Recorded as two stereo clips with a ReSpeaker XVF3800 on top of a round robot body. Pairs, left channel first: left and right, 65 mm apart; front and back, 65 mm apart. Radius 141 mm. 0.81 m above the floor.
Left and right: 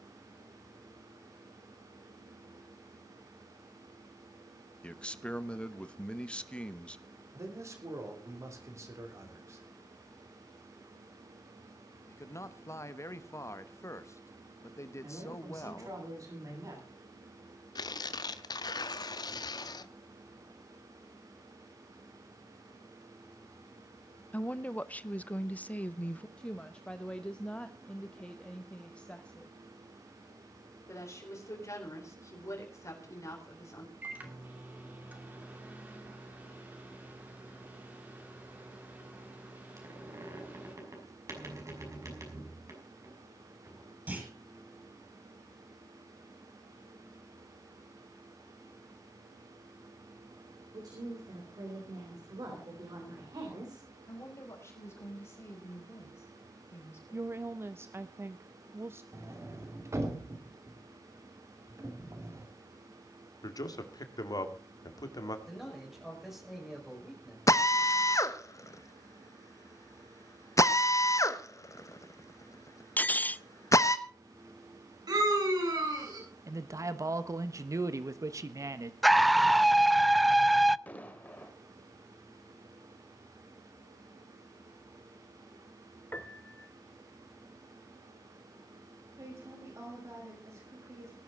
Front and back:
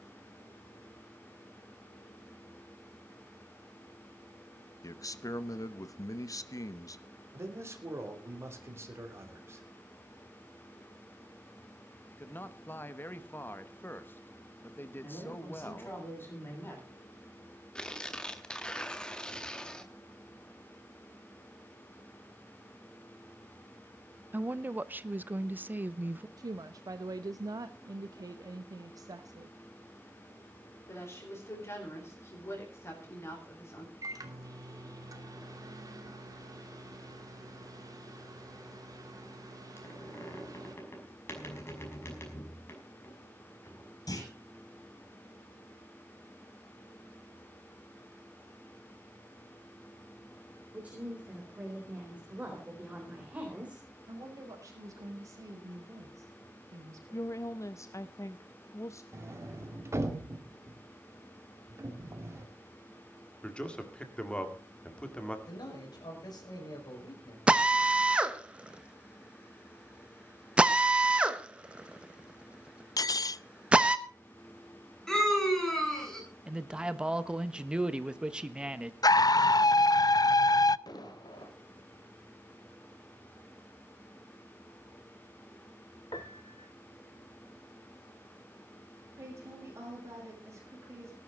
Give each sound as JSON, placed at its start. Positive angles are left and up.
{"t": 4.8, "sound": "a man speaking", "azimuth_deg": 20, "distance_m": 1.3}
{"t": 7.3, "sound": "a man speaking", "azimuth_deg": -130, "distance_m": 3.0}
{"t": 12.1, "sound": "a man speaking", "azimuth_deg": 55, "distance_m": 1.4}
{"t": 15.0, "sound": "a man speaking", "azimuth_deg": -55, "distance_m": 9.5}
{"t": 17.8, "sound": "tearing paper", "azimuth_deg": 80, "distance_m": 0.5}
{"t": 24.3, "sound": "a woman speaking", "azimuth_deg": 140, "distance_m": 0.8}
{"t": 26.4, "sound": "a woman speaking", "azimuth_deg": 165, "distance_m": 0.8}
{"t": 30.9, "sound": "a woman speaking", "azimuth_deg": 50, "distance_m": 4.5}
{"t": 34.0, "sound": "a microwave", "azimuth_deg": -155, "distance_m": 3.0}
{"t": 39.8, "sound": "a squeak", "azimuth_deg": -50, "distance_m": 6.0}
{"t": 44.1, "sound": "a clunk", "azimuth_deg": -25, "distance_m": 7.0}
{"t": 50.7, "sound": "a woman speaking", "azimuth_deg": -110, "distance_m": 4.0}
{"t": 54.1, "sound": "a woman speaking", "azimuth_deg": 140, "distance_m": 5.0}
{"t": 57.1, "sound": "a woman speaking", "azimuth_deg": -40, "distance_m": 0.8}
{"t": 59.1, "sound": "a sliding door", "azimuth_deg": -135, "distance_m": 2.0}
{"t": 63.4, "sound": "a man speaking", "azimuth_deg": 75, "distance_m": 2.0}
{"t": 65.5, "sound": "a man speaking", "azimuth_deg": -5, "distance_m": 5.5}
{"t": 67.5, "sound": "a drill", "azimuth_deg": 110, "distance_m": 1.4}
{"t": 73.0, "sound": "cutlery clinking", "azimuth_deg": 25, "distance_m": 0.6}
{"t": 75.1, "sound": "a scream", "azimuth_deg": -80, "distance_m": 7.5}
{"t": 76.5, "sound": "a man speaking", "azimuth_deg": -105, "distance_m": 1.3}
{"t": 79.0, "sound": "a scream", "azimuth_deg": 0, "distance_m": 0.6}
{"t": 80.9, "sound": "an explosion", "azimuth_deg": 25, "distance_m": 1.9}
{"t": 86.1, "sound": "a piano", "azimuth_deg": 40, "distance_m": 0.5}
{"t": 89.2, "sound": "a woman speaking", "azimuth_deg": -125, "distance_m": 7.0}